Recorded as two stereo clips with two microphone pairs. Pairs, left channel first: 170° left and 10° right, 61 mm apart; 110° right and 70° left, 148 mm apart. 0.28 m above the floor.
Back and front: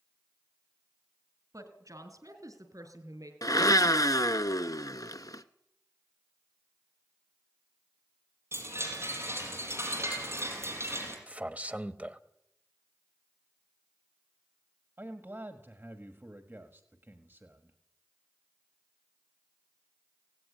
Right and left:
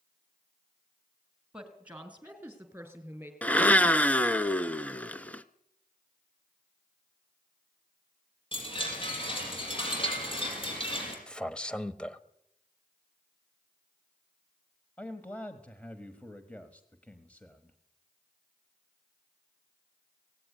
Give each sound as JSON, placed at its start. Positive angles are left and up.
{"t": 1.5, "sound": "a woman speaking", "azimuth_deg": -10, "distance_m": 3.0}
{"t": 3.4, "sound": "a blender", "azimuth_deg": 170, "distance_m": 0.8}
{"t": 8.5, "sound": "a chime", "azimuth_deg": -55, "distance_m": 6.0}
{"t": 11.3, "sound": "a man speaking", "azimuth_deg": -35, "distance_m": 0.9}
{"t": 15.0, "sound": "a man speaking", "azimuth_deg": -35, "distance_m": 1.3}